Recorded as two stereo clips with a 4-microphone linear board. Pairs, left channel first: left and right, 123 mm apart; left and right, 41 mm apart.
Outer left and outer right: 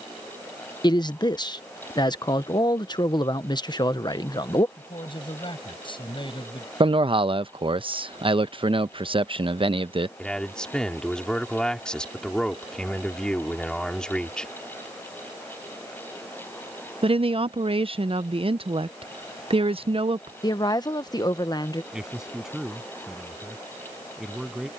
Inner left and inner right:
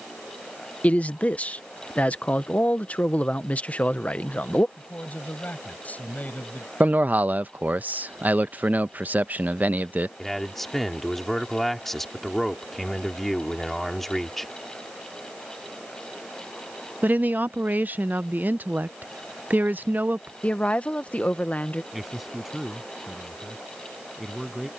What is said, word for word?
It is this that has caused all the trouble about Mister Shaw's writings on the wall. From Norhala, of course. I looked for no perception of any of this. It added spin to his vertical axis, but the rope came into view within arm's reach. But in the operation of the intellect, there is no... The arrival of the Overlander... If this be true, said Arthur, it were great...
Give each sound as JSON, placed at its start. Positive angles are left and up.
{"t": 0.8, "sound": "a man speaking", "side_deg": 35}
{"t": 4.8, "sound": "a man speaking", "side_deg": 40}
{"t": 6.8, "sound": "a man speaking", "side_deg": -40}
{"t": 10.2, "sound": "a man speaking", "side_deg": 5}
{"t": 17.0, "sound": "a woman speaking", "side_deg": -45}
{"t": 20.4, "sound": "a woman speaking", "side_deg": 30}
{"t": 21.9, "sound": "a man speaking", "side_deg": -5}